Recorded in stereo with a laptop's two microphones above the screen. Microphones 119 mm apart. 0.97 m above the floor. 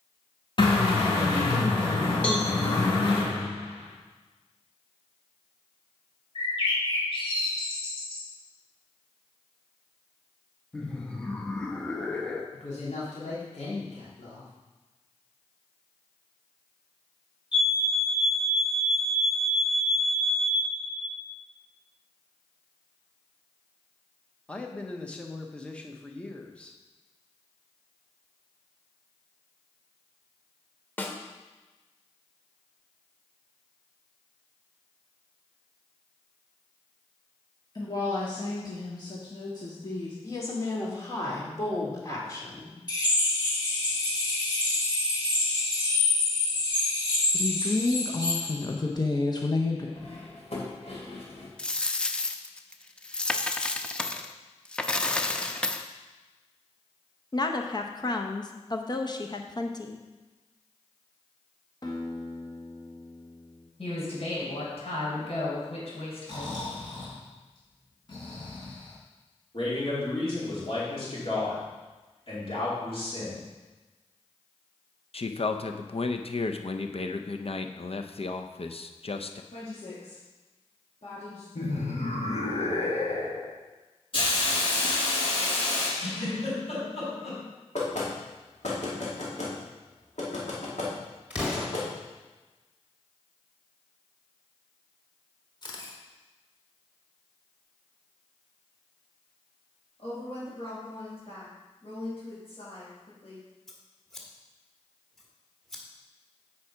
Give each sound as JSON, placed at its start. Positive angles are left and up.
{"t": 0.6, "sound": "a drill", "side_deg": 45, "distance_m": 3.0}
{"t": 2.2, "sound": "a cowbell", "side_deg": 10, "distance_m": 1.9}
{"t": 6.3, "sound": "a bird", "side_deg": 50, "distance_m": 2.5}
{"t": 10.7, "sound": "laughter", "side_deg": 5, "distance_m": 1.0}
{"t": 12.5, "sound": "a man speaking", "side_deg": 75, "distance_m": 2.5}
{"t": 17.5, "sound": "a fire alarm", "side_deg": 45, "distance_m": 4.0}
{"t": 24.5, "sound": "a man speaking", "side_deg": 10, "distance_m": 1.1}
{"t": 31.0, "sound": "a snare drum", "side_deg": 15, "distance_m": 1.0}
{"t": 37.8, "sound": "a woman speaking", "side_deg": 40, "distance_m": 1.7}
{"t": 40.2, "sound": "a woman speaking", "side_deg": 30, "distance_m": 2.5}
{"t": 42.9, "sound": "a drill", "side_deg": 40, "distance_m": 1.9}
{"t": 47.3, "sound": "a woman speaking", "side_deg": 35, "distance_m": 0.9}
{"t": 50.0, "sound": "cutlery clinking", "side_deg": 60, "distance_m": 2.5}
{"t": 51.6, "sound": "a dropped coin", "side_deg": 10, "distance_m": 0.5}
{"t": 57.3, "sound": "a woman speaking", "side_deg": 35, "distance_m": 0.6}
{"t": 61.8, "sound": "a guitar", "side_deg": 35, "distance_m": 1.8}
{"t": 63.8, "sound": "a man speaking", "side_deg": 60, "distance_m": 4.0}
{"t": 66.2, "sound": "snoring", "side_deg": 40, "distance_m": 4.0}
{"t": 69.5, "sound": "a man speaking", "side_deg": 50, "distance_m": 2.5}
{"t": 75.1, "sound": "a man speaking", "side_deg": 55, "distance_m": 0.6}
{"t": 79.5, "sound": "a woman speaking", "side_deg": 60, "distance_m": 2.5}
{"t": 81.5, "sound": "laughter", "side_deg": 65, "distance_m": 1.4}
{"t": 84.1, "sound": "a hiss", "side_deg": 55, "distance_m": 3.0}
{"t": 86.0, "sound": "a giggle", "side_deg": 70, "distance_m": 4.0}
{"t": 87.8, "sound": "knocking", "side_deg": 75, "distance_m": 2.0}
{"t": 91.3, "sound": "an explosion", "side_deg": -10, "distance_m": 1.9}
{"t": 95.6, "sound": "a camera shutter", "side_deg": 40, "distance_m": 1.2}
{"t": 100.0, "sound": "a woman speaking", "side_deg": 45, "distance_m": 4.5}
{"t": 103.7, "sound": "scissors", "side_deg": 5, "distance_m": 1.6}